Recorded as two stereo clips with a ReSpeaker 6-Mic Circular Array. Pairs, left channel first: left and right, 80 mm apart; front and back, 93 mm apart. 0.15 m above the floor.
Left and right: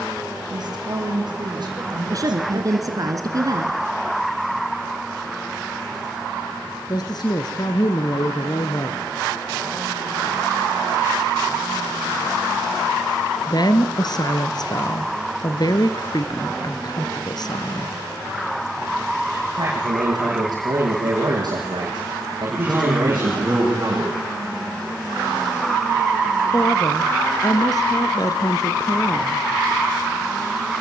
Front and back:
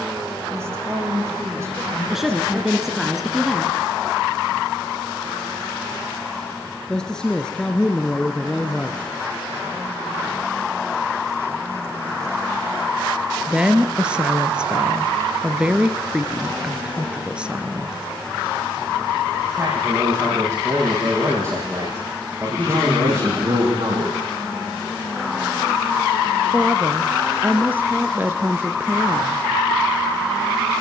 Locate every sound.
0.5 s a woman speaking: 120° right, 8.5 m
2.1 s a woman speaking: 95° right, 1.9 m
6.9 s a man speaking: 80° left, 2.0 m
13.5 s a woman speaking: 105° left, 1.9 m
19.6 s a man speaking: 120° right, 8 m
22.5 s a man speaking: 155° right, 10 m
26.5 s a woman speaking: 115° left, 1.9 m